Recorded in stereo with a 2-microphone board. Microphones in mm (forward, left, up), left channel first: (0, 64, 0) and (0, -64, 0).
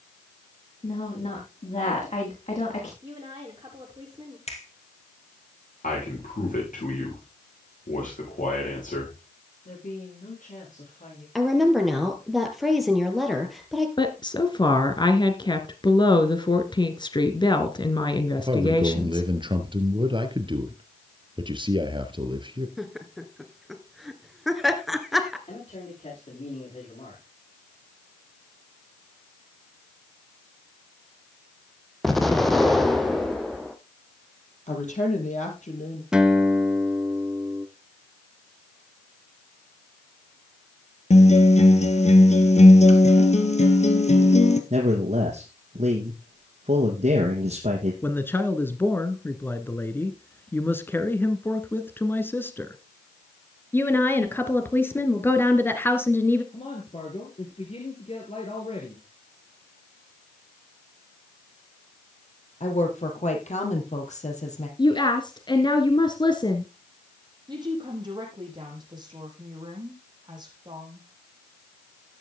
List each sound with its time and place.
0.8 s a woman speaking: 60° left (ahead or behind), 7.5 m
3.0 s a woman speaking: 30° right (ahead or behind), 7.5 m
4.5 s a finger snap: 55° left (ahead or behind), 3 m
5.8 s a man speaking: 80° left, 8 m
9.7 s a woman speaking: 80° left, 8 m
11.3 s a woman speaking: centre (ahead or behind), 3 m
14.0 s a woman speaking: 35° left (ahead or behind), 1.7 m
18.4 s a man speaking: 35° right (ahead or behind), 1.7 m
22.8 s laughter: centre (ahead or behind), 1.7 m
25.5 s a man speaking: 60° left (ahead or behind), 9.5 m
32.0 s an explosion: centre (ahead or behind), 1.4 m
34.7 s a woman speaking: 65° left (ahead or behind), 4 m
36.1 s a guitar: 5° right (ahead or behind), 0.8 m
41.1 s a guitar: 60° left (ahead or behind), 1.7 m
44.7 s a man speaking: 65° right (ahead or behind), 2.5 m
48.0 s a man speaking: 15° left (ahead or behind), 1.3 m
53.7 s a woman speaking: 15° left (ahead or behind), 1.6 m
56.5 s a man speaking: 50° left (ahead or behind), 2.5 m
62.6 s a woman speaking: 60° left (ahead or behind), 3.5 m
64.8 s a woman speaking: 35° left (ahead or behind), 1.4 m
67.5 s a woman speaking: 35° right (ahead or behind), 5.5 m